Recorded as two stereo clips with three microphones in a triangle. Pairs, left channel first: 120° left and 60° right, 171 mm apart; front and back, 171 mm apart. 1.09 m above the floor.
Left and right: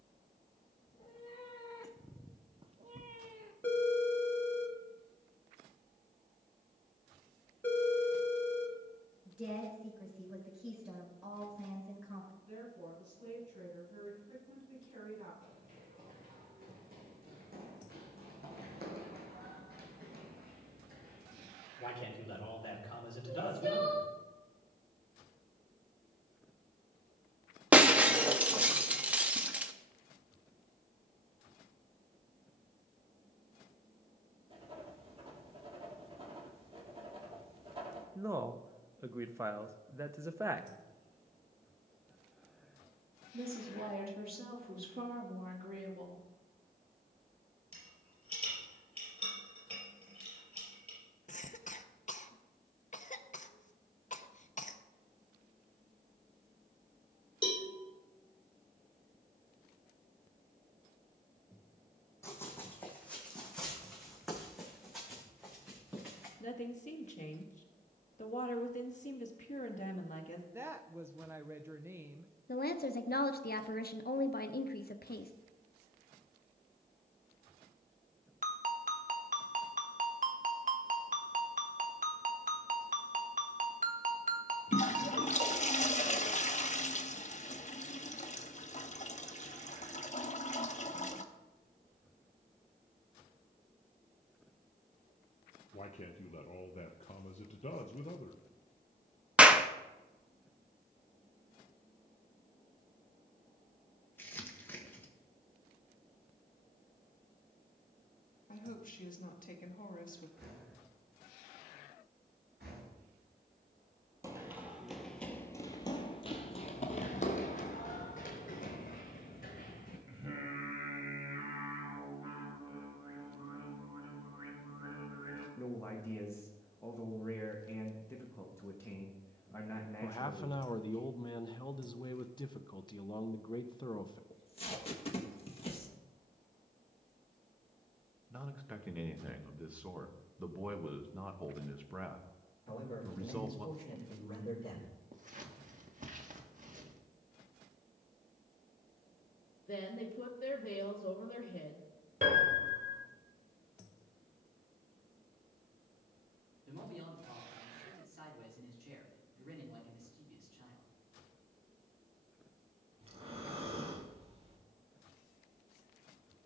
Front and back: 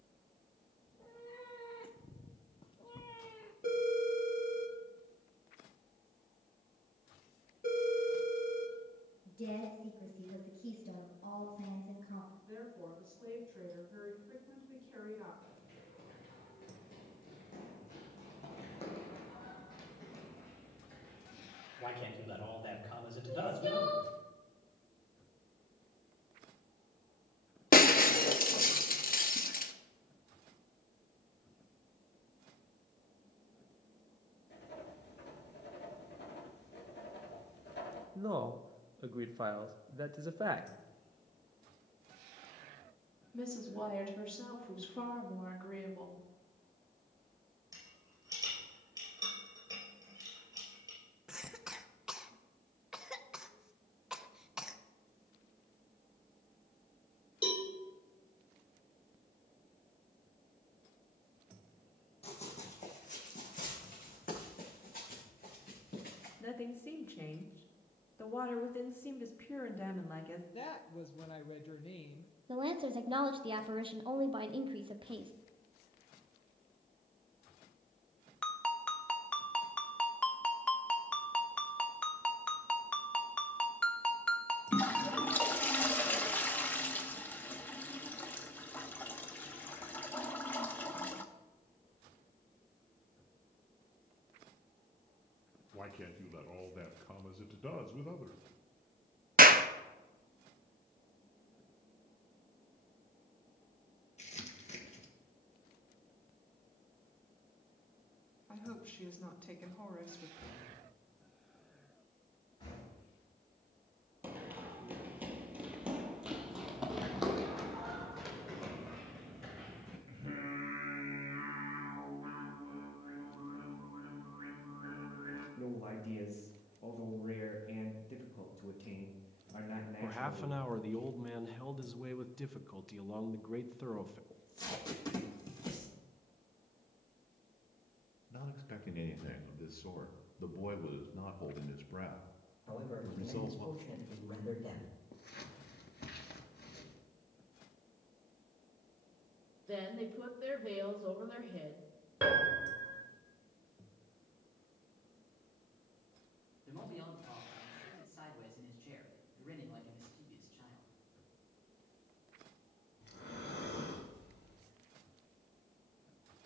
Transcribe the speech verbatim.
Dead secrecy was the keystone of all plans and comp. Therefore, the slave trader very frequently carried out. Why can't you let all that come as it does? No. No, agreed Files. That is a fact. Missus Wyatt herself was far more agreeable. Nothing seemed changed. The water within seemed as pure and diamond-like as... That was when I read your name. The Lancers acknowledged the apparition only by an increase of pace. Why can't you let all that come as it does with others? I hope she has not taken Horace with her. No ideas, although rare and difficult to attain, are not natural. For half an hour, the old man held his way with difficulty along the great thoroughfare. Not expecting anything of this sort, the boy was not holding his breath. However, the result was fortunate to render them. Then they put their veils over their head. De Morbihan paused and tilted sideways in his chair, grinning like a mischievous child.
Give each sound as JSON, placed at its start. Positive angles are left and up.
{"t": 0.9, "sound": "a cat meowing", "azimuth_deg": 65, "distance_m": 1.6}
{"t": 3.6, "sound": "a phone ringing", "azimuth_deg": 40, "distance_m": 1.7}
{"t": 9.2, "sound": "a woman speaking", "azimuth_deg": 25, "distance_m": 5.0}
{"t": 12.4, "sound": "a woman speaking", "azimuth_deg": -105, "distance_m": 6.0}
{"t": 15.4, "sound": "running footsteps", "azimuth_deg": -25, "distance_m": 4.5}
{"t": 21.8, "sound": "a man speaking", "azimuth_deg": 60, "distance_m": 3.5}
{"t": 23.3, "sound": "crying", "azimuth_deg": -55, "distance_m": 3.0}
{"t": 27.7, "sound": "breaking glass", "azimuth_deg": 20, "distance_m": 0.8}
{"t": 34.5, "sound": "writing", "azimuth_deg": 0, "distance_m": 1.8}
{"t": 38.1, "sound": "a man speaking", "azimuth_deg": -125, "distance_m": 0.6}
{"t": 43.3, "sound": "a woman speaking", "azimuth_deg": -85, "distance_m": 3.0}
{"t": 47.7, "sound": "a rattle", "azimuth_deg": -110, "distance_m": 5.0}
{"t": 51.3, "sound": "a cough", "azimuth_deg": 95, "distance_m": 0.8}
{"t": 57.4, "sound": "a cowbell", "azimuth_deg": 60, "distance_m": 2.5}
{"t": 62.2, "sound": "running footsteps", "azimuth_deg": 45, "distance_m": 2.0}
{"t": 66.4, "sound": "a woman speaking", "azimuth_deg": 75, "distance_m": 1.7}
{"t": 70.5, "sound": "a woman speaking", "azimuth_deg": 5, "distance_m": 0.6}
{"t": 72.5, "sound": "a woman speaking", "azimuth_deg": 125, "distance_m": 0.7}
{"t": 78.4, "sound": "a ringtone", "azimuth_deg": -85, "distance_m": 0.9}
{"t": 84.7, "sound": "a toilet flushing", "azimuth_deg": 80, "distance_m": 0.7}
{"t": 95.7, "sound": "a man speaking", "azimuth_deg": 85, "distance_m": 0.6}
{"t": 99.4, "sound": "a clap", "azimuth_deg": -140, "distance_m": 0.6}
{"t": 104.2, "sound": "crumpling", "azimuth_deg": 40, "distance_m": 1.4}
{"t": 108.5, "sound": "a woman speaking", "azimuth_deg": 80, "distance_m": 1.4}
{"t": 110.4, "sound": "knocking", "azimuth_deg": -65, "distance_m": 6.0}
{"t": 114.2, "sound": "running footsteps", "azimuth_deg": -110, "distance_m": 1.2}
{"t": 120.1, "sound": "singing", "azimuth_deg": -115, "distance_m": 2.5}
{"t": 125.6, "sound": "a man speaking", "azimuth_deg": 45, "distance_m": 1.6}
{"t": 130.0, "sound": "a man speaking", "azimuth_deg": 90, "distance_m": 0.6}
{"t": 134.3, "sound": "tape being pulled", "azimuth_deg": 65, "distance_m": 1.5}
{"t": 138.3, "sound": "a man speaking", "azimuth_deg": 20, "distance_m": 1.1}
{"t": 142.7, "sound": "a man speaking", "azimuth_deg": 60, "distance_m": 3.5}
{"t": 145.1, "sound": "scissors", "azimuth_deg": -20, "distance_m": 1.1}
{"t": 149.7, "sound": "a woman speaking", "azimuth_deg": 100, "distance_m": 1.1}
{"t": 152.2, "sound": "a piano", "azimuth_deg": -100, "distance_m": 3.5}
{"t": 156.7, "sound": "a man speaking", "azimuth_deg": -75, "distance_m": 3.5}
{"t": 163.0, "sound": "breathing", "azimuth_deg": -5, "distance_m": 1.5}